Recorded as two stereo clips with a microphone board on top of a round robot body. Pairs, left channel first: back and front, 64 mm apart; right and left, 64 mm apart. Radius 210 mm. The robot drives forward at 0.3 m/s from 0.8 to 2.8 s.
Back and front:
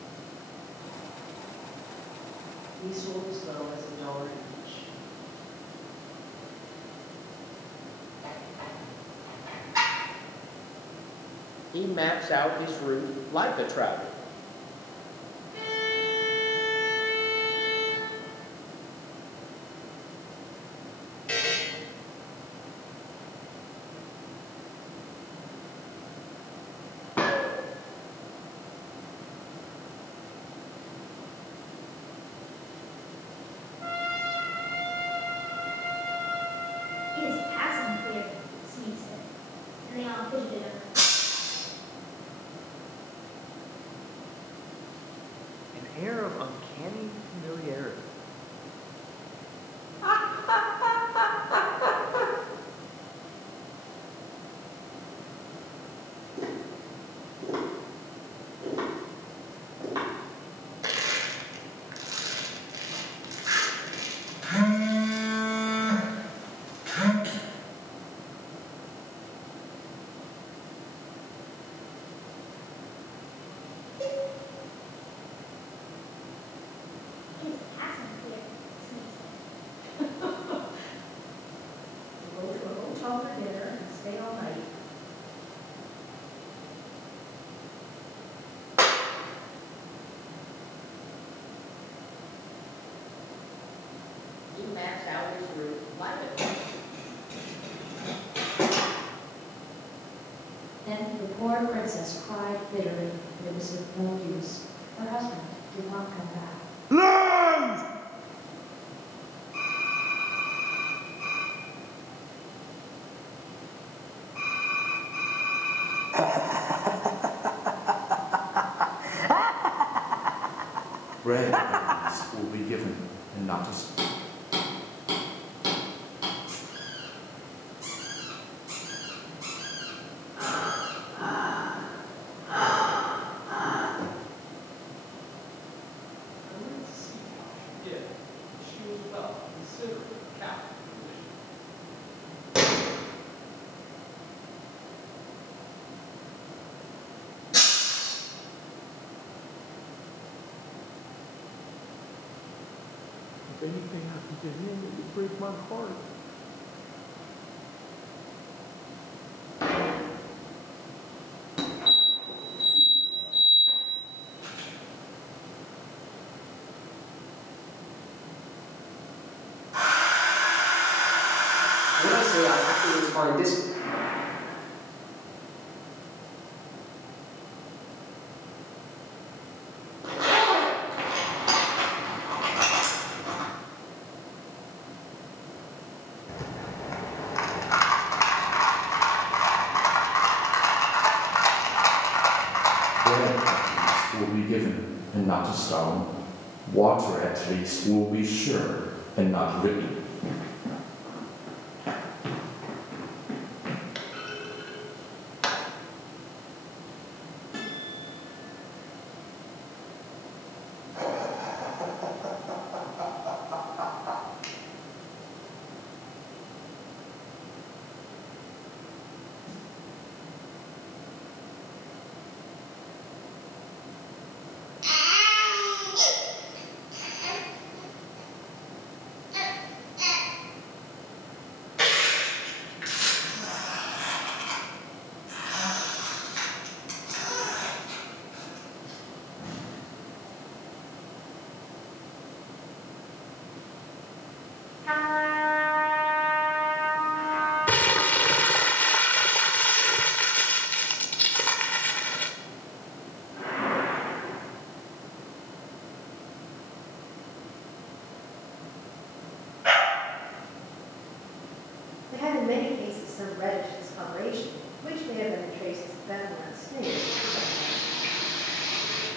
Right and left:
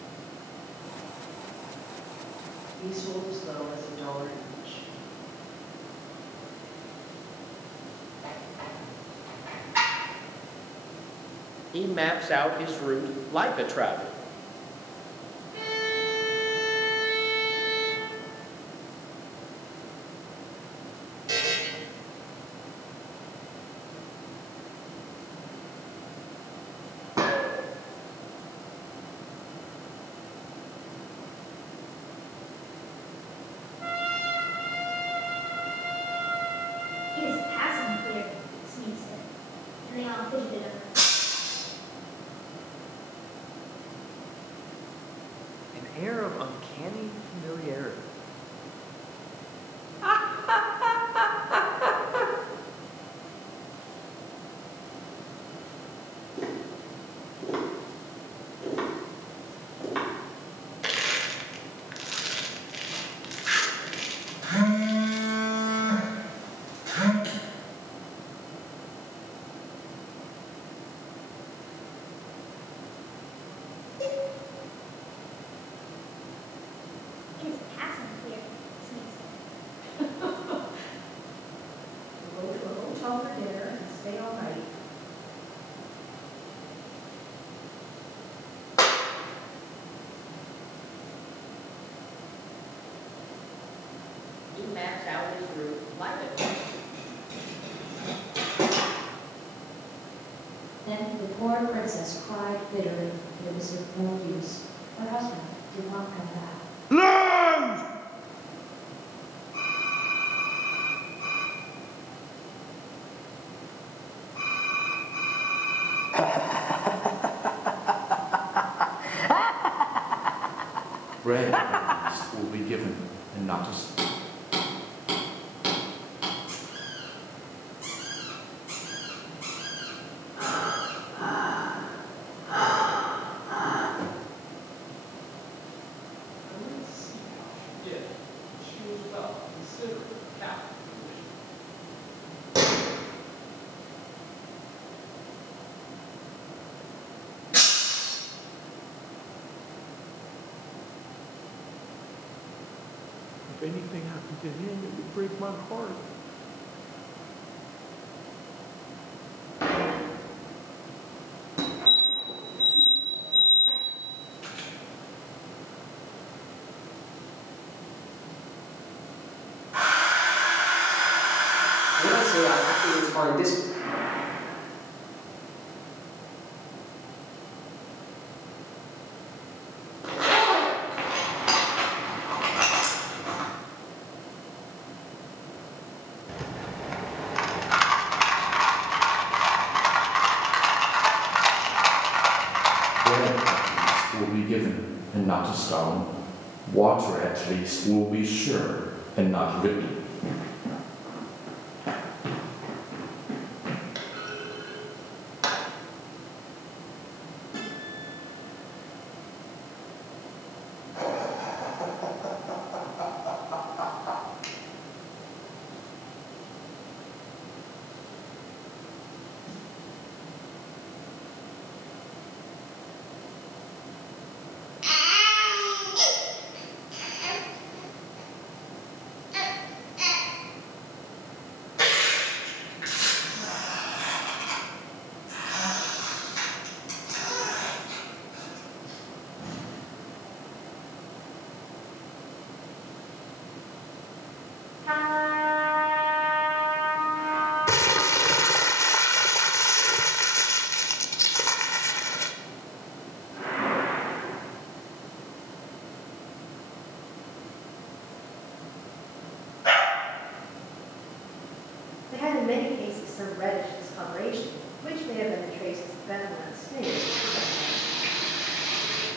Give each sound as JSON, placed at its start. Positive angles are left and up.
{"t": 2.8, "sound": "a woman speaking", "azimuth_deg": -10, "distance_m": 2.5}
{"t": 8.2, "sound": "a squeak", "azimuth_deg": 35, "distance_m": 2.0}
{"t": 11.7, "sound": "a man speaking", "azimuth_deg": 180, "distance_m": 0.7}
{"t": 15.5, "sound": "a violin", "azimuth_deg": 50, "distance_m": 1.0}
{"t": 21.3, "sound": "a buzzer", "azimuth_deg": 110, "distance_m": 0.8}
{"t": 27.2, "sound": "a gunshot", "azimuth_deg": 115, "distance_m": 1.0}
{"t": 33.8, "sound": "a trumpet", "azimuth_deg": 10, "distance_m": 1.6}
{"t": 37.1, "sound": "a woman speaking", "azimuth_deg": -60, "distance_m": 3.0}
{"t": 40.9, "sound": "breaking glass", "azimuth_deg": 40, "distance_m": 1.2}
{"t": 45.7, "sound": "a man speaking", "azimuth_deg": 20, "distance_m": 0.8}
{"t": 50.0, "sound": "laughter", "azimuth_deg": 175, "distance_m": 1.3}
{"t": 56.4, "sound": "tapping", "azimuth_deg": -5, "distance_m": 2.0}
{"t": 60.8, "sound": "crushing", "azimuth_deg": 5, "distance_m": 0.9}
{"t": 64.4, "sound": "a phone buzzing", "azimuth_deg": 80, "distance_m": 2.0}
{"t": 67.2, "sound": "a dropped coin", "azimuth_deg": -65, "distance_m": 2.0}
{"t": 74.0, "sound": "a cowbell", "azimuth_deg": -60, "distance_m": 1.5}
{"t": 77.4, "sound": "a woman speaking", "azimuth_deg": 170, "distance_m": 1.4}
{"t": 79.8, "sound": "a giggle", "azimuth_deg": -155, "distance_m": 3.0}
{"t": 82.2, "sound": "a woman speaking", "azimuth_deg": 40, "distance_m": 2.0}
{"t": 88.8, "sound": "a clap", "azimuth_deg": -50, "distance_m": 1.4}
{"t": 94.5, "sound": "a man speaking", "azimuth_deg": -160, "distance_m": 1.8}
{"t": 96.4, "sound": "a thud", "azimuth_deg": 115, "distance_m": 2.0}
{"t": 100.8, "sound": "a woman speaking", "azimuth_deg": -100, "distance_m": 3.5}
{"t": 106.9, "sound": "a shout", "azimuth_deg": -15, "distance_m": 0.5}
{"t": 109.5, "sound": "typing on a keyboard", "azimuth_deg": -75, "distance_m": 3.5}
{"t": 116.1, "sound": "laughter", "azimuth_deg": -30, "distance_m": 0.7}
{"t": 121.2, "sound": "a man speaking", "azimuth_deg": 150, "distance_m": 1.0}
{"t": 124.0, "sound": "hammering", "azimuth_deg": 15, "distance_m": 1.5}
{"t": 126.5, "sound": "a squeak", "azimuth_deg": -30, "distance_m": 2.5}
{"t": 130.4, "sound": "breathing", "azimuth_deg": -65, "distance_m": 3.0}
{"t": 134.0, "sound": "knocking", "azimuth_deg": 20, "distance_m": 2.0}
{"t": 136.5, "sound": "a man speaking", "azimuth_deg": -55, "distance_m": 3.0}
{"t": 142.6, "sound": "a door slam", "azimuth_deg": 80, "distance_m": 1.2}
{"t": 147.5, "sound": "breaking glass", "azimuth_deg": -155, "distance_m": 1.6}
{"t": 153.5, "sound": "a man speaking", "azimuth_deg": 180, "distance_m": 0.5}
{"t": 159.6, "sound": "dishes clattering", "azimuth_deg": -140, "distance_m": 0.9}
{"t": 161.6, "sound": "a fire alarm", "azimuth_deg": 75, "distance_m": 1.8}
{"t": 164.4, "sound": "a camera shutter", "azimuth_deg": -5, "distance_m": 2.5}
{"t": 169.7, "sound": "a hair dryer", "azimuth_deg": 25, "distance_m": 2.0}
{"t": 172.0, "sound": "a man speaking", "azimuth_deg": -45, "distance_m": 2.0}
{"t": 173.6, "sound": "a whoosh", "azimuth_deg": 165, "distance_m": 0.8}
{"t": 180.0, "sound": "a zipper", "azimuth_deg": 15, "distance_m": 0.9}
{"t": 186.3, "sound": "a rattle", "azimuth_deg": 180, "distance_m": 0.9}
{"t": 193.0, "sound": "a man speaking", "azimuth_deg": -160, "distance_m": 1.2}
{"t": 199.8, "sound": "running footsteps", "azimuth_deg": -70, "distance_m": 1.1}
{"t": 203.9, "sound": "a clunk", "azimuth_deg": 100, "distance_m": 1.1}
{"t": 207.5, "sound": "a guitar", "azimuth_deg": -90, "distance_m": 0.5}
{"t": 210.9, "sound": "laughter", "azimuth_deg": -45, "distance_m": 1.7}
{"t": 214.4, "sound": "a finger snap", "azimuth_deg": -130, "distance_m": 1.1}
{"t": 219.5, "sound": "a snare drum", "azimuth_deg": 20, "distance_m": 1.5}
{"t": 224.8, "sound": "a baby crying", "azimuth_deg": 10, "distance_m": 1.1}
{"t": 231.8, "sound": "crushing", "azimuth_deg": -100, "distance_m": 3.0}
{"t": 233.3, "sound": "a squeak", "azimuth_deg": -105, "distance_m": 3.0}
{"t": 239.4, "sound": "an explosion", "azimuth_deg": -130, "distance_m": 2.5}
{"t": 244.8, "sound": "a trumpet", "azimuth_deg": 85, "distance_m": 2.0}
{"t": 247.7, "sound": "crumpling", "azimuth_deg": -120, "distance_m": 0.5}
{"t": 253.3, "sound": "a whoosh", "azimuth_deg": -145, "distance_m": 2.0}
{"t": 259.6, "sound": "a dog barking", "azimuth_deg": -70, "distance_m": 2.5}
{"t": 262.1, "sound": "a woman speaking", "azimuth_deg": -10, "distance_m": 1.6}
{"t": 266.8, "sound": "frying", "azimuth_deg": 175, "distance_m": 1.6}